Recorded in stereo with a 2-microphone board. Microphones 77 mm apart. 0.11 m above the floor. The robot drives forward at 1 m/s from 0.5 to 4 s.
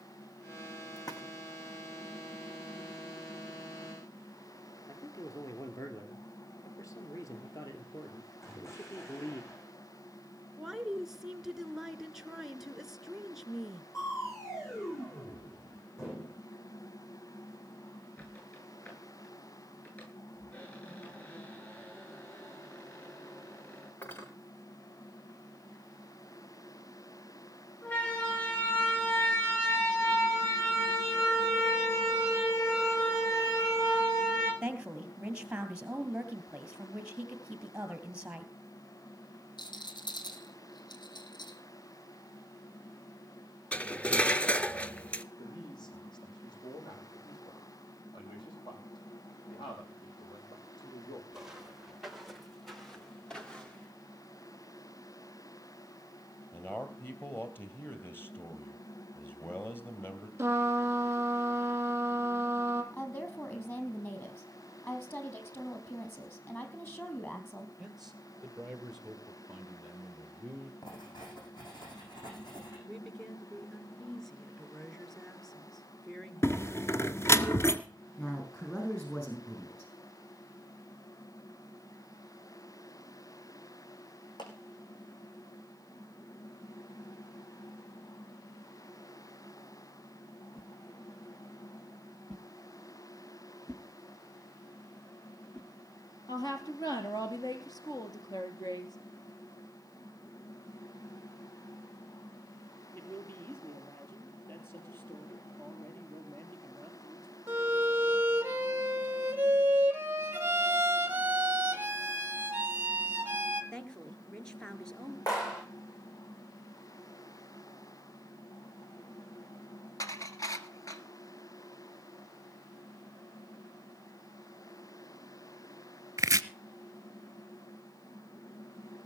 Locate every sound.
1.0 s a splash: 55° left (ahead or behind), 3.5 m; by 1.2 s 50° left (ahead or behind), 3.5 m
4.9 s a man speaking: 45° left (ahead or behind), 2 m
8.4 s an explosion: 35° left (ahead or behind), 9.5 m
10.6 s a woman speaking: 5° right (ahead or behind), 1.2 m
13.9 s crushing: 45° left (ahead or behind), 7.5 m
18.2 s a squeak: 25° left (ahead or behind), 9.5 m
24.0 s cutlery clinking: 30° left (ahead or behind), 7 m
27.8 s a siren: 25° left (ahead or behind), 9 m; by 34.5 s 60° left (ahead or behind), 6.5 m
34.6 s a woman speaking: 15° right (ahead or behind), 2.5 m
39.6 s a rattle: 75° left (ahead or behind), 2.5 m
43.7 s cutlery clinking: 15° left (ahead or behind), 0.8 m
45.4 s a man speaking: 75° left (ahead or behind), 6.5 m
51.3 s footsteps: 5° right (ahead or behind), 4.5 m; by 53.9 s 15° left (ahead or behind), 4 m
56.5 s a man speaking: 30° left (ahead or behind), 2.5 m
60.4 s a trumpet: 30° right (ahead or behind), 2.5 m
62.9 s a woman speaking: 25° left (ahead or behind), 3.5 m
67.8 s a man speaking: 5° right (ahead or behind), 2 m
70.8 s writing: 65° left (ahead or behind), 7.5 m
72.9 s a woman speaking: 5° left (ahead or behind), 1.9 m
76.4 s a door slam: 35° left (ahead or behind), 1.3 m
78.2 s a man speaking: 25° left (ahead or behind), 4 m
84.4 s a clap: 75° left (ahead or behind), 5 m
90.5 s a whoosh: 15° left (ahead or behind), 1.7 m
96.3 s a woman speaking: 60° left (ahead or behind), 2.5 m
103.0 s a man speaking: 30° left (ahead or behind), 3 m
107.5 s a violin: 25° right (ahead or behind), 1.4 m
113.7 s a woman speaking: 10° left (ahead or behind), 1.7 m
115.3 s a clap: 50° left (ahead or behind), 10 m
120.0 s dishes clattering: 50° left (ahead or behind), 1.4 m
126.2 s chopping: 45° right (ahead or behind), 0.7 m